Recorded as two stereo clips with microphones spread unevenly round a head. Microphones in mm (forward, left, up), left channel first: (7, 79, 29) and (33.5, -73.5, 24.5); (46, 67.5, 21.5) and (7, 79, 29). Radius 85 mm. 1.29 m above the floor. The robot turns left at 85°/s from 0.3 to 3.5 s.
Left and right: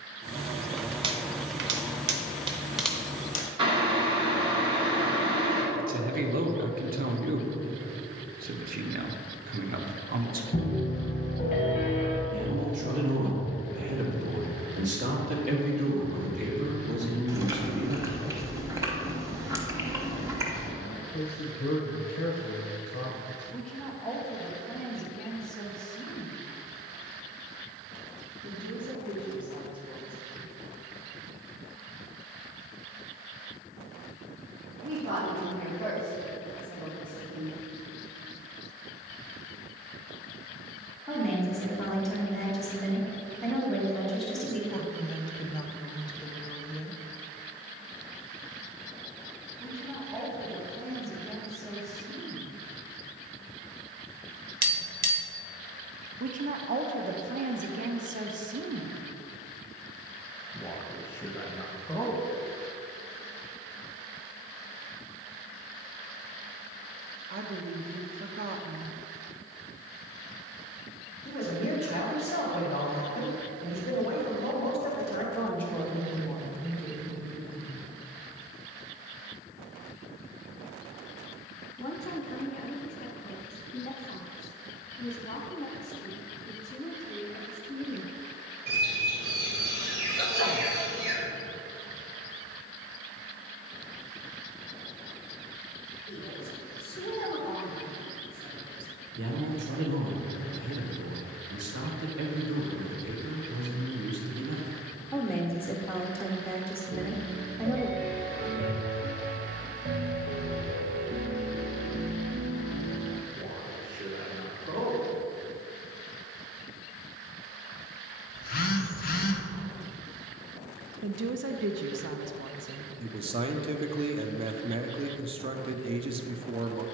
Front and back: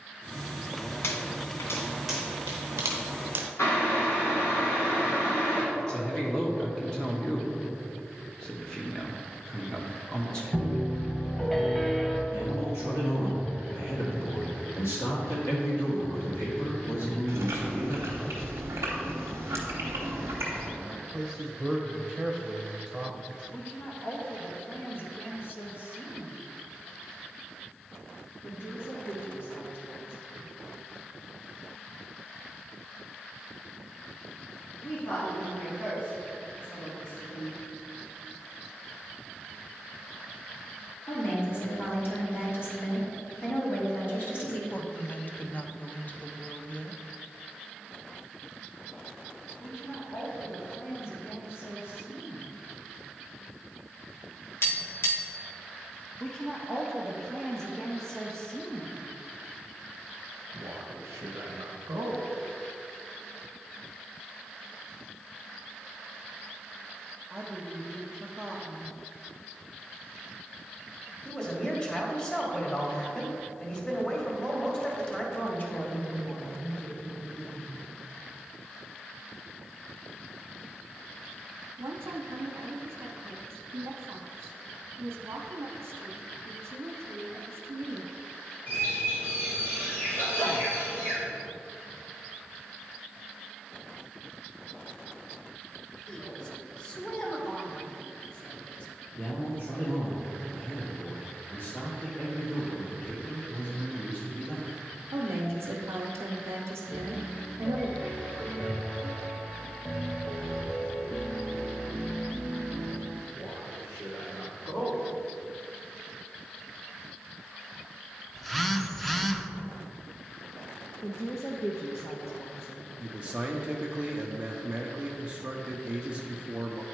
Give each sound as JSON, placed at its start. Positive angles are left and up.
{"t": 1.0, "sound": "a pop", "azimuth_deg": -20, "distance_m": 0.7}
{"t": 3.6, "sound": "boiling", "azimuth_deg": -20, "distance_m": 1.4}
{"t": 5.8, "sound": "a man speaking", "azimuth_deg": -80, "distance_m": 0.9}
{"t": 10.5, "sound": "a piano", "azimuth_deg": 70, "distance_m": 1.5}
{"t": 12.3, "sound": "a man speaking", "azimuth_deg": -40, "distance_m": 2.0}
{"t": 17.3, "sound": "chewing", "azimuth_deg": -155, "distance_m": 0.9}
{"t": 20.8, "sound": "a man speaking", "azimuth_deg": 75, "distance_m": 1.0}
{"t": 23.5, "sound": "a woman speaking", "azimuth_deg": 15, "distance_m": 1.6}
{"t": 28.4, "sound": "a woman speaking", "azimuth_deg": -20, "distance_m": 2.5}
{"t": 34.8, "sound": "a woman speaking", "azimuth_deg": -25, "distance_m": 2.5}
{"t": 41.1, "sound": "a woman speaking", "azimuth_deg": 10, "distance_m": 2.5}
{"t": 44.7, "sound": "a woman speaking", "azimuth_deg": 35, "distance_m": 0.9}
{"t": 49.6, "sound": "a woman speaking", "azimuth_deg": -10, "distance_m": 2.5}
{"t": 54.6, "sound": "tapping", "azimuth_deg": -55, "distance_m": 1.3}
{"t": 56.2, "sound": "a woman speaking", "azimuth_deg": -80, "distance_m": 0.7}
{"t": 60.5, "sound": "a man speaking", "azimuth_deg": 175, "distance_m": 1.0}
{"t": 67.3, "sound": "a woman speaking", "azimuth_deg": -95, "distance_m": 0.6}
{"t": 71.2, "sound": "a man speaking", "azimuth_deg": 45, "distance_m": 2.5}
{"t": 75.3, "sound": "a woman speaking", "azimuth_deg": 20, "distance_m": 1.9}
{"t": 81.8, "sound": "a woman speaking", "azimuth_deg": 155, "distance_m": 0.9}
{"t": 88.7, "sound": "a bird", "azimuth_deg": -60, "distance_m": 2.0}
{"t": 90.2, "sound": "a sneeze", "azimuth_deg": -70, "distance_m": 2.0}
{"t": 96.1, "sound": "a woman speaking", "azimuth_deg": 45, "distance_m": 2.0}
{"t": 99.2, "sound": "a man speaking", "azimuth_deg": -75, "distance_m": 1.1}
{"t": 105.1, "sound": "a woman speaking", "azimuth_deg": 180, "distance_m": 0.8}
{"t": 106.9, "sound": "a piano", "azimuth_deg": -100, "distance_m": 0.5}
{"t": 113.3, "sound": "a man speaking", "azimuth_deg": -45, "distance_m": 2.0}
{"t": 118.4, "sound": "a phone buzzing", "azimuth_deg": 70, "distance_m": 0.7}
{"t": 121.0, "sound": "a woman speaking", "azimuth_deg": -75, "distance_m": 0.5}
{"t": 123.0, "sound": "a man speaking", "azimuth_deg": -125, "distance_m": 0.6}